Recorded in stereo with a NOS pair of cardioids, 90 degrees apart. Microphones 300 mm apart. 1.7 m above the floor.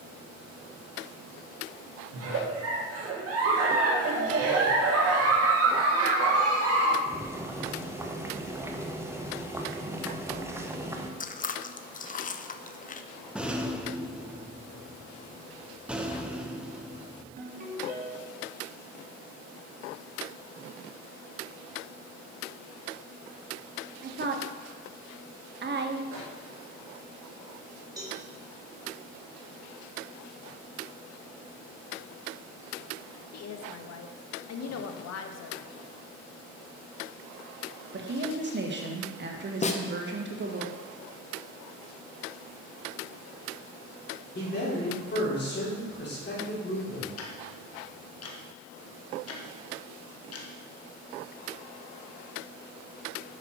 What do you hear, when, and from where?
2.1 s a giggle: 50° right, 2.0 m
7.0 s boiling: 10° right, 0.9 m
11.2 s chewing: 30° left, 0.5 m
13.3 s a rattle: 5° right, 0.8 m
17.4 s a ringtone: 30° right, 2.5 m
24.0 s a woman speaking: 35° right, 1.1 m
26.1 s a microwave: 50° right, 3 m
28.0 s a cowbell: 10° right, 2.5 m
33.3 s a woman speaking: 55° left, 1.1 m
37.9 s a woman speaking: 35° right, 1.9 m
39.6 s a snare drum: 25° left, 0.9 m
44.4 s a man speaking: 35° left, 4 m
47.2 s ticking: 55° left, 1.4 m